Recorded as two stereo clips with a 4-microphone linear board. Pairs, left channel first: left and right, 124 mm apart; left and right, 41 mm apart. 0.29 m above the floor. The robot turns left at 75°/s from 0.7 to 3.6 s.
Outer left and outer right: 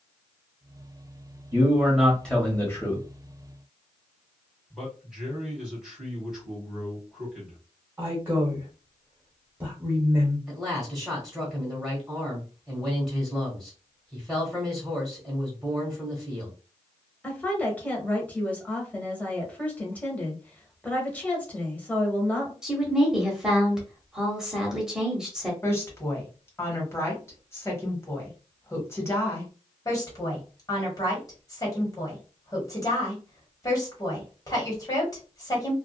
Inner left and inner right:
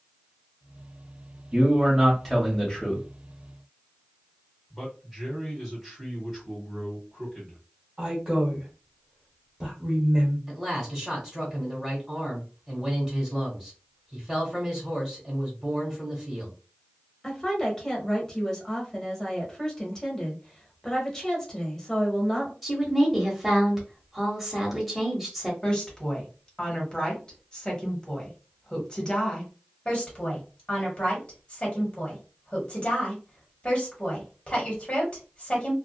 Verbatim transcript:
You are not telling the truth. But Jerry is a tree which will grow crooked. I go, but remember. At last a shot struck him in the right arm and went into his lungs. He fell from his horse and was borne from the field. I find I can't write to you as often as I at first intended, but I've a chance today, so I will not. She would maybe have found all sadly changed, said First Boy, honor bright. Second Boy, hope to die. First Boy, honor bright. Second Boy, hope to die. First Boy, cut your throat. Second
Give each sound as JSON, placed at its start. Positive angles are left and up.
{"t": 1.5, "sound": "a man speaking", "side_deg": -20, "distance_m": 1.0}
{"t": 4.7, "sound": "a man speaking", "side_deg": -5, "distance_m": 1.7}
{"t": 8.0, "sound": "a woman speaking", "side_deg": -15, "distance_m": 1.2}
{"t": 10.5, "sound": "a man speaking", "side_deg": 0, "distance_m": 1.1}
{"t": 17.2, "sound": "a woman speaking", "side_deg": 15, "distance_m": 0.9}
{"t": 22.6, "sound": "a woman speaking", "side_deg": -5, "distance_m": 1.0}
{"t": 25.6, "sound": "a woman speaking", "side_deg": 20, "distance_m": 1.2}
{"t": 29.9, "sound": "a woman speaking", "side_deg": 30, "distance_m": 1.2}